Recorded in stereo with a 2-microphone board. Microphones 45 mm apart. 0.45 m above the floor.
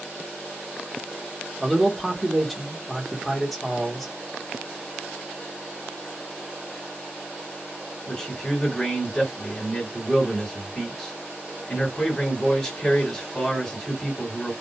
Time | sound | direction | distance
1.6 | a man speaking | centre (ahead or behind) | 0.8 m
8.1 | a man speaking | 10° left (ahead or behind) | 1.9 m